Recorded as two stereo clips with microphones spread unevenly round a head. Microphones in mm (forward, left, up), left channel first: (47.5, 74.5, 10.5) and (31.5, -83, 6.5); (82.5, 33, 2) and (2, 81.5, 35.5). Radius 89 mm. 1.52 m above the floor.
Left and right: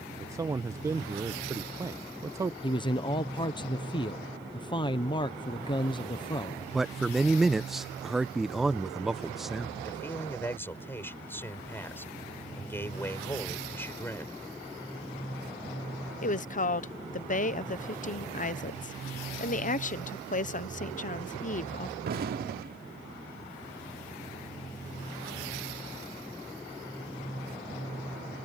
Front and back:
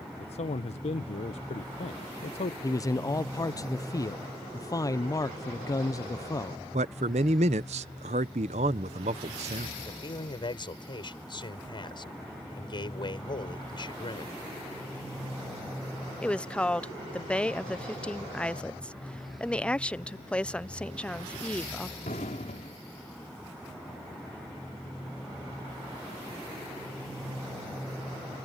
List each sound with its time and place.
0.2 s a man speaking: 30° right
2.6 s a man speaking: 20° left
6.7 s a man speaking: 175° left
9.8 s a man speaking: 10° left
16.2 s a woman speaking: 45° left
22.1 s an explosion: 80° right